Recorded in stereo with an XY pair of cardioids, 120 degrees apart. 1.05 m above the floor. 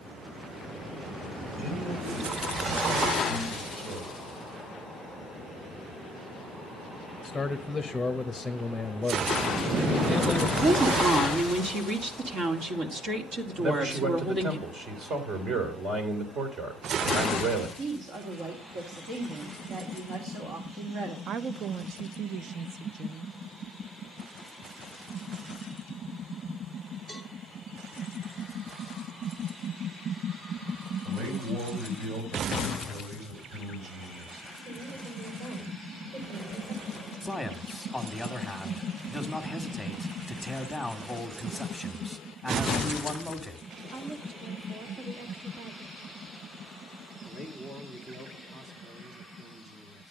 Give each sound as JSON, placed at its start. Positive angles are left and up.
{"t": 1.6, "sound": "a man speaking", "azimuth_deg": -55, "distance_m": 3.0}
{"t": 7.2, "sound": "a man speaking", "azimuth_deg": 15, "distance_m": 0.9}
{"t": 10.6, "sound": "a woman speaking", "azimuth_deg": -60, "distance_m": 2.5}
{"t": 13.6, "sound": "a man speaking", "azimuth_deg": -50, "distance_m": 2.5}
{"t": 17.8, "sound": "a woman speaking", "azimuth_deg": -60, "distance_m": 2.5}
{"t": 21.3, "sound": "a woman speaking", "azimuth_deg": -55, "distance_m": 0.6}
{"t": 27.1, "sound": "a cowbell", "azimuth_deg": -30, "distance_m": 2.5}
{"t": 31.1, "sound": "a man speaking", "azimuth_deg": -70, "distance_m": 4.5}
{"t": 34.6, "sound": "a woman speaking", "azimuth_deg": -70, "distance_m": 4.0}
{"t": 37.2, "sound": "a man speaking", "azimuth_deg": 5, "distance_m": 1.7}
{"t": 43.9, "sound": "a woman speaking", "azimuth_deg": -60, "distance_m": 2.0}
{"t": 47.2, "sound": "a man speaking", "azimuth_deg": -40, "distance_m": 2.0}